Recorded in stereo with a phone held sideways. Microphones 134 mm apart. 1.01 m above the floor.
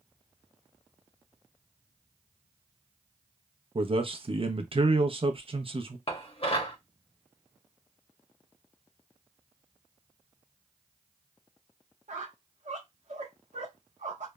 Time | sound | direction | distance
3.8 | a man speaking | 40° right (ahead or behind) | 0.6 m
6.1 | dishes clattering | 45° left (ahead or behind) | 0.8 m
12.1 | a squeak | 60° right (ahead or behind) | 0.8 m